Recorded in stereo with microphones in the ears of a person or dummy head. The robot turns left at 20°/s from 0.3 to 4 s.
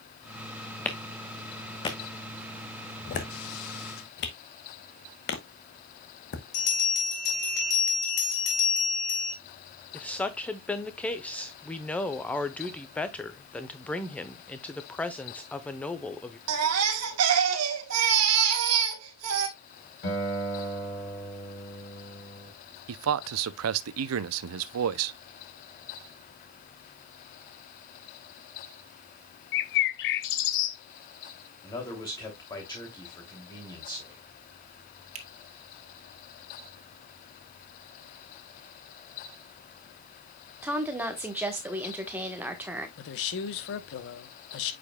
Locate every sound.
0.8 s a clap: 10° left (ahead or behind), 1.0 m; by 6.4 s 60° left (ahead or behind), 1.0 m
6.5 s a bell: 60° left (ahead or behind), 2 m
9.9 s a woman speaking: 10° left (ahead or behind), 0.8 m
16.5 s a baby crying: 80° right, 1.2 m
20.0 s a guitar: 60° left (ahead or behind), 5 m
22.9 s a man speaking: 75° right (ahead or behind), 0.5 m
29.5 s a bird: 60° left (ahead or behind), 0.5 m
31.6 s a man speaking: 20° left (ahead or behind), 2.5 m
35.1 s a finger snap: 70° right (ahead or behind), 1.4 m
40.6 s a woman speaking: 10° right (ahead or behind), 1.2 m
43.0 s a man speaking: 65° left (ahead or behind), 0.9 m